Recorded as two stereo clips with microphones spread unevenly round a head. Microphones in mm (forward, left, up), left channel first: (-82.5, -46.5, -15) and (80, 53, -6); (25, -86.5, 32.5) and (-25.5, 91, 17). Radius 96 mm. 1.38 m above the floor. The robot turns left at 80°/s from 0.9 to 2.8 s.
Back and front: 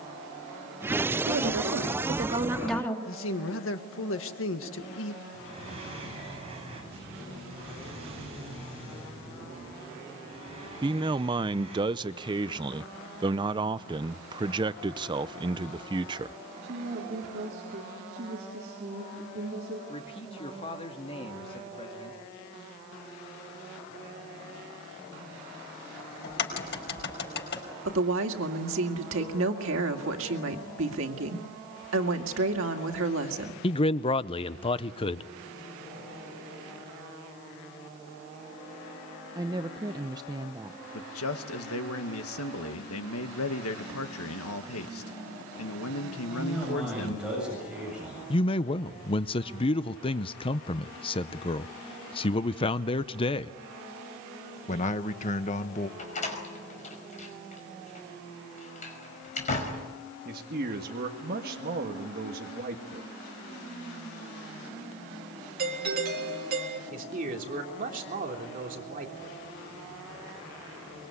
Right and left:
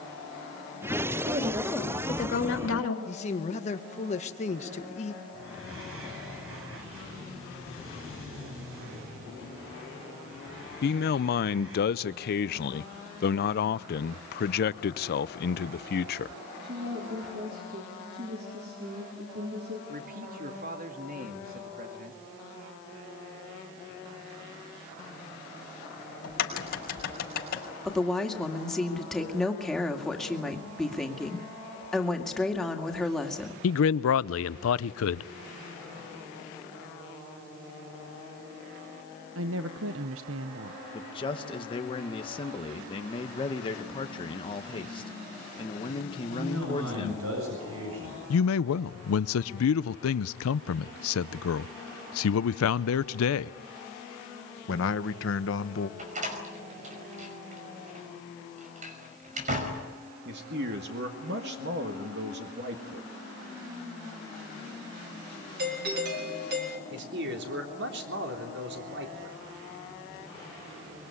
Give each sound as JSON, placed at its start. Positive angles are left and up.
{"t": 1.3, "sound": "a woman speaking", "azimuth_deg": 55, "distance_m": 3.0}
{"t": 3.0, "sound": "a man speaking", "azimuth_deg": -130, "distance_m": 1.8}
{"t": 5.3, "sound": "breathing", "azimuth_deg": 90, "distance_m": 8.5}
{"t": 10.8, "sound": "a man speaking", "azimuth_deg": -35, "distance_m": 0.6}
{"t": 16.6, "sound": "a woman speaking", "azimuth_deg": 75, "distance_m": 4.0}
{"t": 19.9, "sound": "a man speaking", "azimuth_deg": 150, "distance_m": 2.5}
{"t": 26.2, "sound": "a crack", "azimuth_deg": -115, "distance_m": 5.0}
{"t": 27.9, "sound": "a woman speaking", "azimuth_deg": 15, "distance_m": 2.5}
{"t": 33.6, "sound": "a man speaking", "azimuth_deg": -85, "distance_m": 0.6}
{"t": 39.4, "sound": "a woman speaking", "azimuth_deg": 100, "distance_m": 0.9}
{"t": 40.9, "sound": "a man speaking", "azimuth_deg": -140, "distance_m": 1.8}
{"t": 46.3, "sound": "a man speaking", "azimuth_deg": 115, "distance_m": 7.5}
{"t": 48.3, "sound": "a man speaking", "azimuth_deg": -85, "distance_m": 0.6}
{"t": 54.7, "sound": "a man speaking", "azimuth_deg": -95, "distance_m": 1.2}
{"t": 56.0, "sound": "a door slam", "azimuth_deg": 160, "distance_m": 5.5}
{"t": 60.2, "sound": "a man speaking", "azimuth_deg": 75, "distance_m": 1.7}
{"t": 65.6, "sound": "a doorbell", "azimuth_deg": 75, "distance_m": 4.0}
{"t": 66.9, "sound": "a man speaking", "azimuth_deg": 80, "distance_m": 3.5}